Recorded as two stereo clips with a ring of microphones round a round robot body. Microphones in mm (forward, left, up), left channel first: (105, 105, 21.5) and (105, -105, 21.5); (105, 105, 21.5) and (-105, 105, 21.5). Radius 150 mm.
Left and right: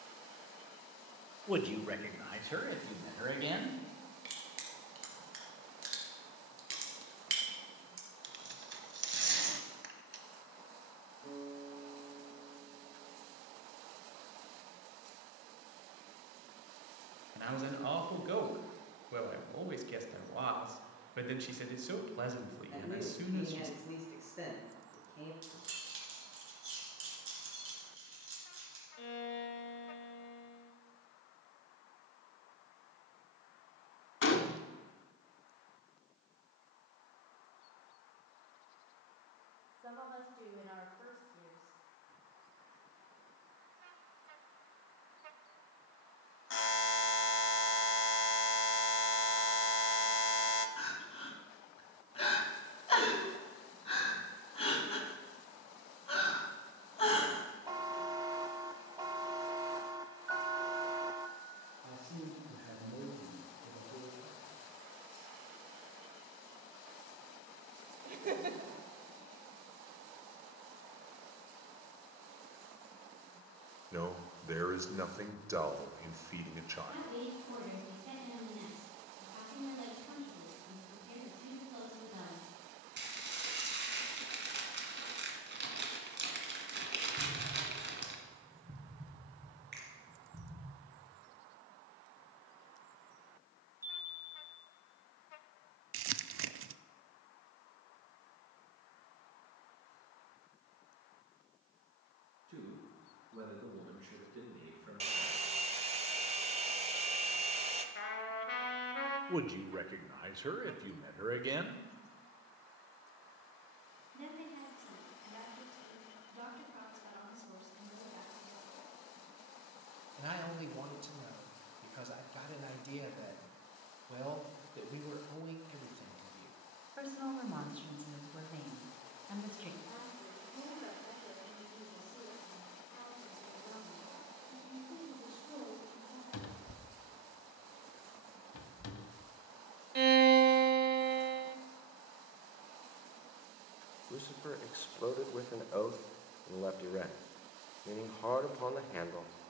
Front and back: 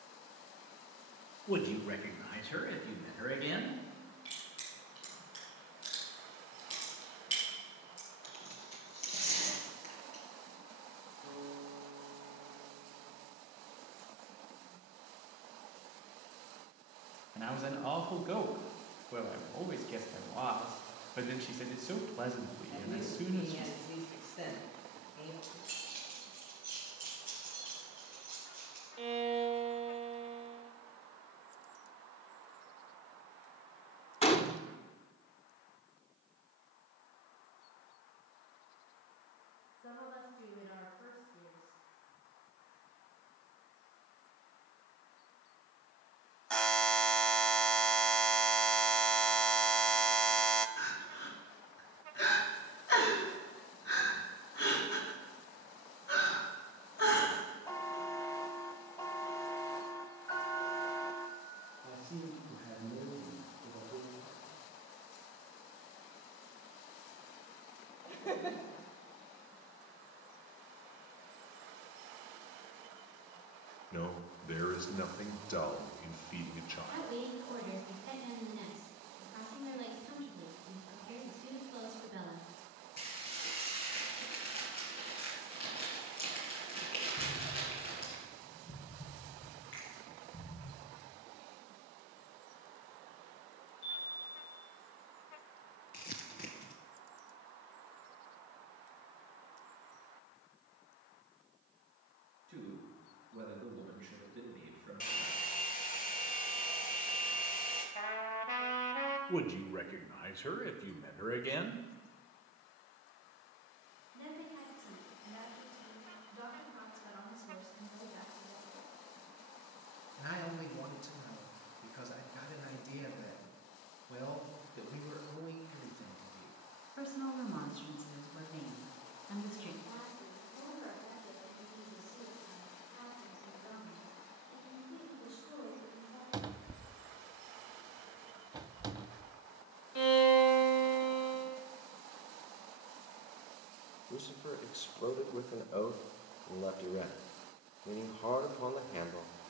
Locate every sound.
1.5 s a man speaking: 5° right, 1.4 m; by 3.8 s 25° right, 2.5 m
4.2 s crushing: 75° right, 2.5 m
8.2 s tearing paper: 60° right, 1.4 m
11.2 s a guitar: 30° left, 6 m
17.4 s a man speaking: 90° right, 1.4 m
22.7 s a man speaking: 15° right, 5.5 m
25.4 s keys jangling: 85° right, 3.5 m
29.0 s a violin: 120° left, 0.7 m
34.2 s a gunshot: 60° left, 1.1 m
39.8 s a woman speaking: 20° right, 1.7 m
46.5 s a buzzer: 85° left, 0.9 m
50.8 s crying: 30° left, 2.5 m
57.7 s a buzzer: 50° right, 0.7 m
60.3 s a piano: 80° right, 3 m
61.8 s a man speaking: 90° right, 2.5 m
68.0 s laughter: 75° right, 1.1 m
73.9 s a man speaking: 20° right, 1.1 m
76.8 s a woman speaking: 155° right, 2.5 m
83.0 s dishes clattering: 55° right, 2 m
87.2 s an explosion: 30° right, 1.4 m
89.7 s a finger snap: 50° right, 3.5 m
93.8 s a chime: 15° right, 3 m
95.9 s crumpling: 65° right, 0.5 m
102.5 s a man speaking: 120° right, 4 m
105.0 s a hair dryer: 40° right, 1.1 m
108.0 s a trumpet: 55° left, 1.8 m
109.3 s a man speaking: 55° right, 0.9 m
114.1 s a woman speaking: 35° right, 3.5 m
120.2 s a man speaking: 30° right, 1.9 m
127.0 s a woman speaking: 10° right, 2.5 m
129.8 s a woman speaking: 20° left, 5.5 m
136.3 s a cupboard door: 105° left, 0.6 m
139.9 s a violin: 40° right, 0.6 m
144.1 s a man speaking: 15° left, 0.9 m